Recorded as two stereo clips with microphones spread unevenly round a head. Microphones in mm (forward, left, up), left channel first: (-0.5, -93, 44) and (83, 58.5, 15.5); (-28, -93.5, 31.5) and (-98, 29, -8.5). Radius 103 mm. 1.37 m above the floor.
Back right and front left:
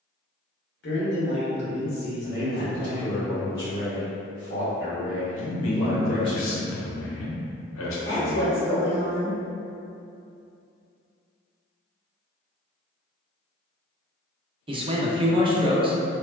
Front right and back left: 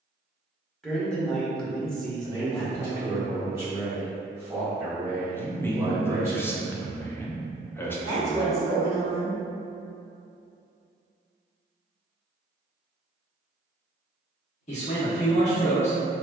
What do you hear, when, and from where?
0.8 s a man speaking: 150° right, 1.0 m
2.2 s a man speaking: 165° right, 1.1 m
5.4 s a man speaking: 140° right, 0.6 m
8.0 s a woman speaking: 170° right, 1.6 m
14.7 s a man speaking: straight ahead, 0.6 m